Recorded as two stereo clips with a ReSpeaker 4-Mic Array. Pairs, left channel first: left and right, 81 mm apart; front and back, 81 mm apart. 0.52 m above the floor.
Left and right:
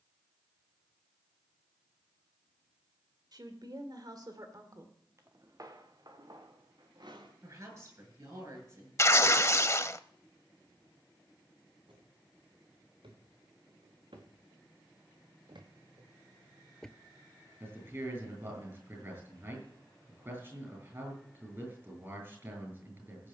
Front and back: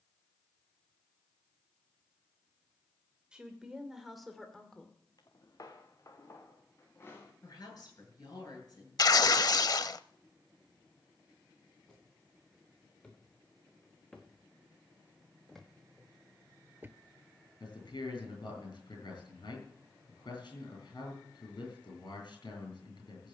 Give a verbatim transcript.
She would be in the house of her uncle. Perhaps for yards and... As the piers and abutments progressed in height, the question of how to lift the large stones into their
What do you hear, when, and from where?
3.3 s a woman speaking: 100° right, 2.5 m; by 5.0 s 75° right, 1.7 m
5.2 s footsteps: 35° right, 1.6 m; by 7.3 s 60° right, 3.5 m
7.4 s a woman speaking: 40° right, 9.5 m
9.0 s tearing paper: 35° left, 0.5 m
11.9 s footsteps: 75° right, 5 m; by 17.0 s 140° left, 0.5 m
17.6 s a man speaking: 30° right, 7 m